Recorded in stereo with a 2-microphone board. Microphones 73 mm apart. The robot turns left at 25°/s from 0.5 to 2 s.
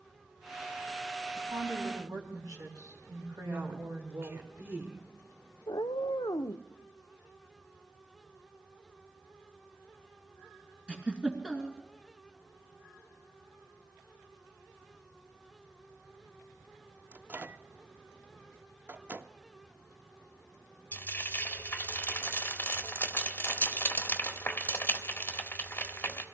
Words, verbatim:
Pondered little workmanship in crayon or in wool. Can't be. Ooh.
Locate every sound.
1.4 s a woman speaking: 45° right (ahead or behind), 4.5 m; by 4.5 s 60° right (ahead or behind), 4.5 m
3.5 s a woman speaking: 35° right (ahead or behind), 2.0 m
5.7 s a cat meowing: 80° left, 0.5 m
10.9 s a giggle: 10° right (ahead or behind), 2.5 m
17.1 s a microwave: 25° right (ahead or behind), 0.6 m
20.9 s frying: 30° left (ahead or behind), 1.7 m